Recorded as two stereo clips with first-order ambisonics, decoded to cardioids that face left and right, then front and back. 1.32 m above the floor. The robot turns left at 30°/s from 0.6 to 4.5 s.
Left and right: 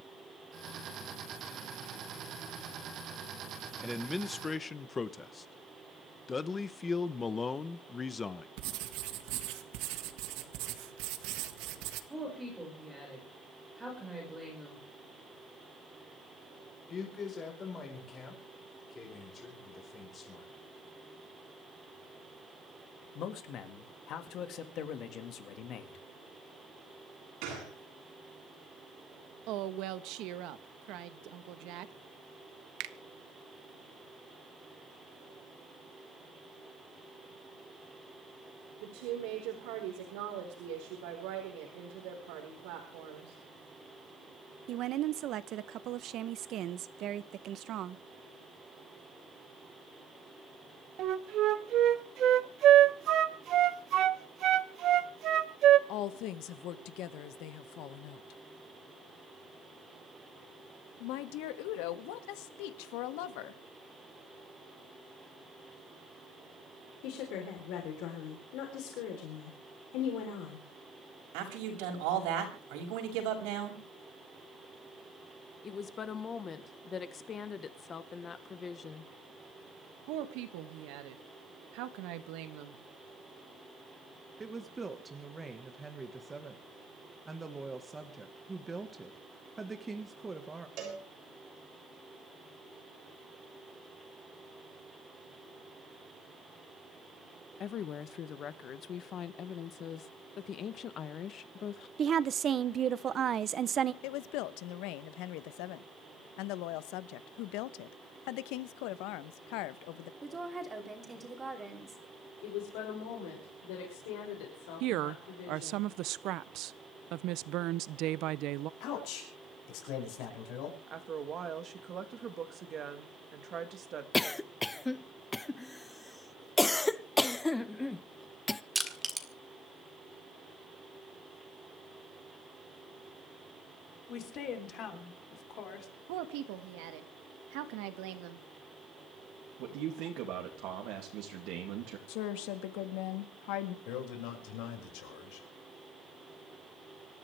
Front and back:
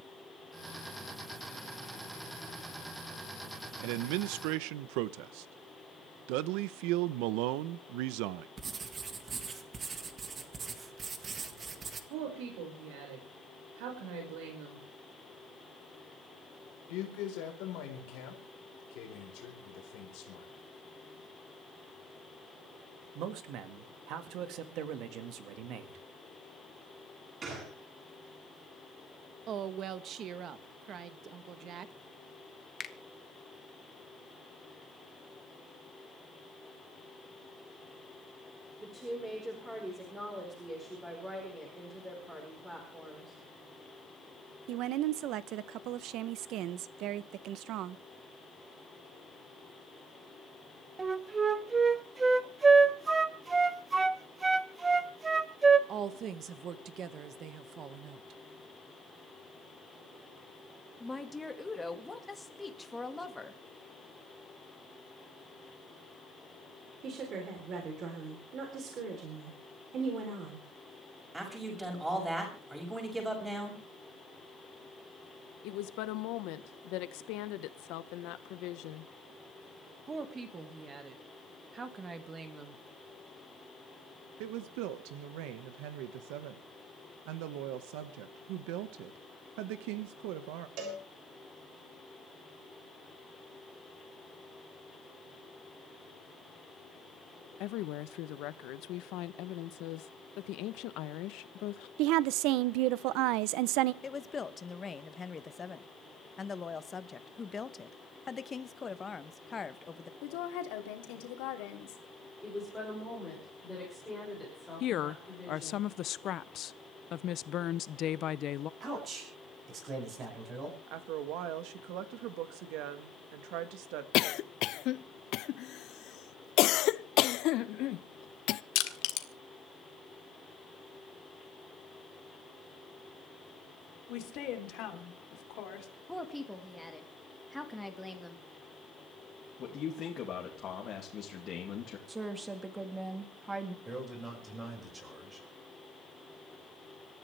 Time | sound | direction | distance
3.8 | a man speaking | 175° right | 0.8 m
8.6 | writing | 110° right | 1.7 m
12.1 | a woman speaking | 170° right | 5.5 m
16.9 | a man speaking | 25° left | 4.5 m
23.1 | a man speaking | 140° left | 1.9 m
27.4 | a gunshot | 110° right | 10 m
29.5 | a woman speaking | 125° right | 1.2 m
32.8 | a finger snap | 70° right | 1.1 m
38.8 | a woman speaking | 100° right | 4.5 m
44.7 | a woman speaking | 140° right | 0.8 m
51.0 | a flute | 110° right | 0.8 m
55.9 | a woman speaking | 125° left | 1.6 m
61.0 | a woman speaking | 80° left | 1.9 m
67.0 | a woman speaking | 125° left | 3.5 m
71.3 | a man speaking | 100° right | 6.5 m
75.6 | a woman speaking | 25° left | 1.2 m
80.1 | a woman speaking | 110° right | 1.9 m
84.4 | a woman speaking | 165° right | 1.5 m
90.8 | a cowbell | 140° right | 7 m
97.6 | a woman speaking | 35° left | 0.9 m
102.0 | a woman speaking | 150° right | 0.7 m
104.0 | a woman speaking | 70° left | 0.9 m
110.2 | a woman speaking | 15° right | 3 m
112.4 | a woman speaking | 85° left | 6.5 m
114.8 | a woman speaking | 50° right | 0.6 m
118.8 | a man speaking | 120° left | 8 m
120.9 | a woman speaking | 150° right | 1.6 m
124.1 | a cough | 10° left | 0.6 m
128.8 | crushing | 5° right | 1.8 m
134.1 | a woman speaking | 35° left | 3.5 m
136.1 | a woman speaking | 85° right | 1.9 m
139.6 | a man speaking | 55° right | 2.5 m
142.1 | a woman speaking | 100° left | 1.7 m
143.8 | a man speaking | 100° left | 6 m